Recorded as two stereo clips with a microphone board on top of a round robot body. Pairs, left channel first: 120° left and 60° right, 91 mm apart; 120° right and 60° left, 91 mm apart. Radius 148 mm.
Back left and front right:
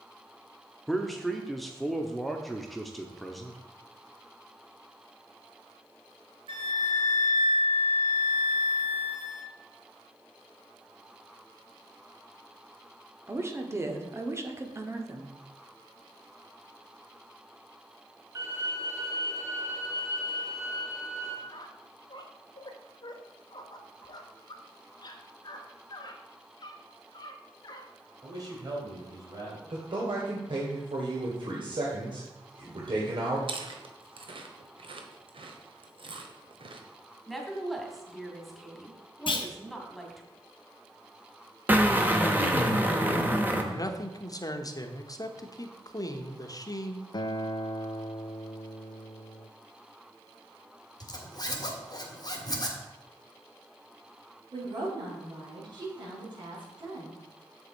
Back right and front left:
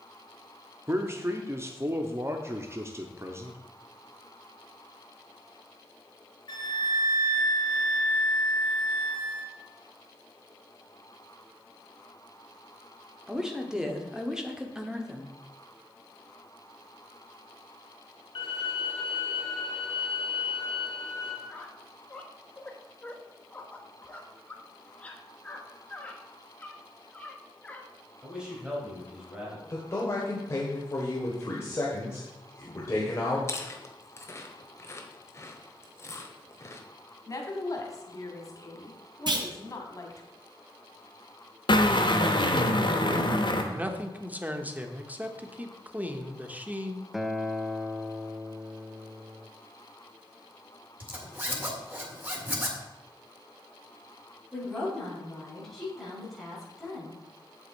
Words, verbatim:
Queer Street is full of lodgers just at present. I wish I did. I wish I could unearth him. I wish you'd help me with these rabbits. But though I can paint it for you in three seconds, it would take an hour. Nevertheless, dear Miss Katie, one does not like nothing concerns him except to keep clean the sheen. When Ronan arrived, she found the task done.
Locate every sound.
0.9 s a man speaking: 30° left, 0.9 m
6.5 s a flute: 85° right, 0.9 m
13.3 s a woman speaking: 20° right, 1.5 m
18.4 s a violin: 105° right, 4.5 m
21.5 s a squeak: 165° left, 0.8 m
28.2 s a man speaking: 20° right, 3 m
29.7 s a man speaking: 65° right, 1.8 m
33.5 s chewing: 65° right, 1.2 m
37.3 s a woman speaking: 150° right, 1.9 m
39.3 s a clunk: 95° left, 1.3 m
41.7 s a drill: 130° right, 1.1 m
43.7 s a man speaking: 125° left, 1.1 m
47.1 s a guitar: 145° left, 0.7 m
51.0 s a zipper: 120° left, 2.0 m
54.5 s a woman speaking: 30° right, 5 m